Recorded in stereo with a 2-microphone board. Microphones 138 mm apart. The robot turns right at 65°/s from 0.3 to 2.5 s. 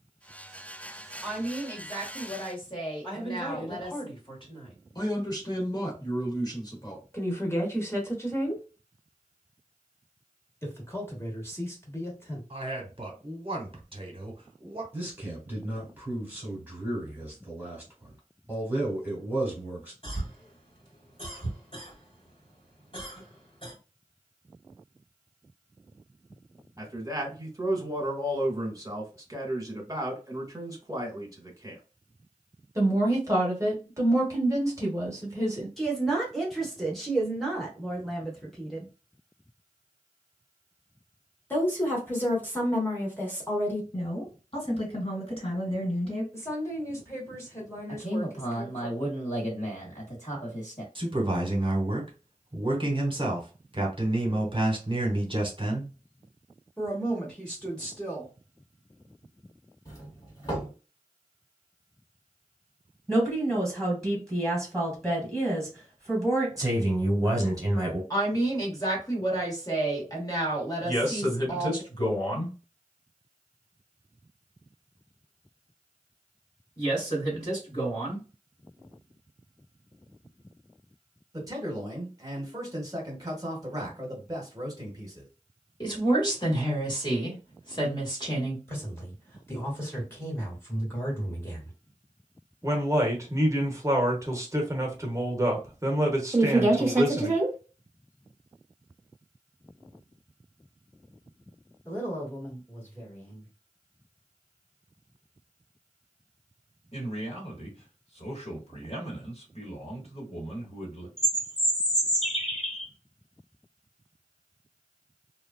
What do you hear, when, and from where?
1.2 s a woman speaking: 10° right, 1.1 m; by 4.0 s 70° left, 1.1 m
3.0 s a woman speaking: 35° left (ahead or behind), 1.7 m
5.0 s a man speaking: 30° left (ahead or behind), 0.9 m
7.1 s a woman speaking: 20° left (ahead or behind), 1.0 m
10.6 s a man speaking: 20° left (ahead or behind), 1.1 m
12.5 s a man speaking: 40° right (ahead or behind), 1.0 m
14.9 s a man speaking: 10° right (ahead or behind), 1.6 m
20.0 s a cough: 40° left (ahead or behind), 1.8 m
26.8 s a man speaking: 25° right (ahead or behind), 1.1 m
32.8 s a woman speaking: 20° right (ahead or behind), 1.1 m
35.8 s a woman speaking: centre (ahead or behind), 1.0 m
41.5 s a woman speaking: 15° left (ahead or behind), 1.0 m
43.9 s a woman speaking: 45° left (ahead or behind), 2.0 m
46.3 s a woman speaking: 20° left (ahead or behind), 1.5 m
47.9 s a man speaking: 55° left (ahead or behind), 1.4 m
51.0 s a man speaking: 40° right (ahead or behind), 1.1 m
56.8 s a woman speaking: 5° left (ahead or behind), 1.1 m
59.9 s a doorbell: 25° left (ahead or behind), 2 m
63.1 s a woman speaking: centre (ahead or behind), 1.7 m
66.6 s a man speaking: 25° right (ahead or behind), 1.3 m
68.1 s a woman speaking: 25° left (ahead or behind), 1.3 m
70.8 s a man speaking: 25° left (ahead or behind), 1.7 m
76.8 s a man speaking: 30° left (ahead or behind), 1.9 m
81.3 s a man speaking: 25° right (ahead or behind), 1.0 m
85.8 s a woman speaking: 30° left (ahead or behind), 1.5 m
88.7 s a man speaking: 20° left (ahead or behind), 1.7 m
92.6 s a man speaking: 20° right (ahead or behind), 0.9 m
96.3 s a woman speaking: 20° right (ahead or behind), 0.9 m
101.8 s a woman speaking: 10° left (ahead or behind), 1.5 m
106.9 s a man speaking: 50° left (ahead or behind), 1.4 m
111.2 s a bird: 50° left (ahead or behind), 1.2 m